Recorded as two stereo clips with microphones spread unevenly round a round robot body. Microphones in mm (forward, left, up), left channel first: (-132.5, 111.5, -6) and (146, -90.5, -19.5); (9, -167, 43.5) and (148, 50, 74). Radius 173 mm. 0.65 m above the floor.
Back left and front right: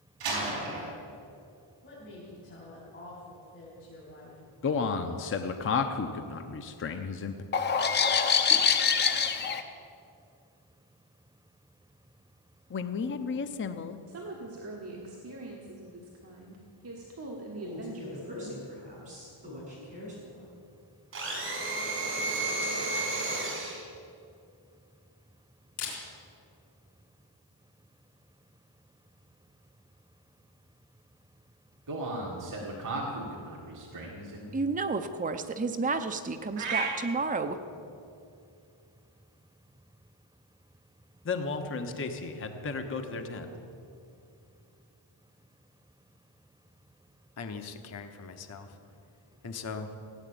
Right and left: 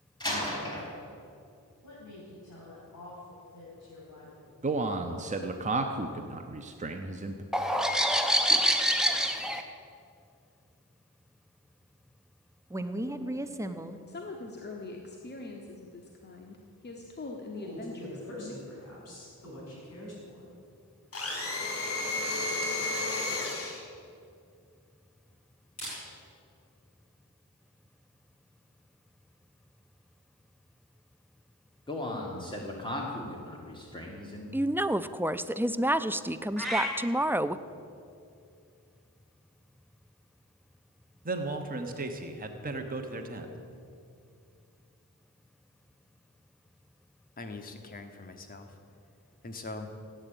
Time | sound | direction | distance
0.2 | a door slam | 50° right | 4.5 m
1.8 | a woman speaking | 155° right | 3.5 m
4.6 | a man speaking | 110° left | 0.7 m
7.5 | a bird | 155° left | 0.8 m
12.7 | a woman speaking | 140° left | 0.6 m
14.1 | a woman speaking | 80° right | 1.4 m
17.5 | a woman speaking | 105° right | 7 m
21.1 | a blender | 90° right | 3 m
25.8 | a camera shutter | 165° left | 4 m
31.9 | a man speaking | 55° right | 2 m
34.5 | a woman speaking | 30° right | 0.5 m
36.6 | a cat meowing | 30° right | 2.5 m
41.2 | a man speaking | 105° left | 1.2 m
47.4 | a man speaking | 170° right | 1.1 m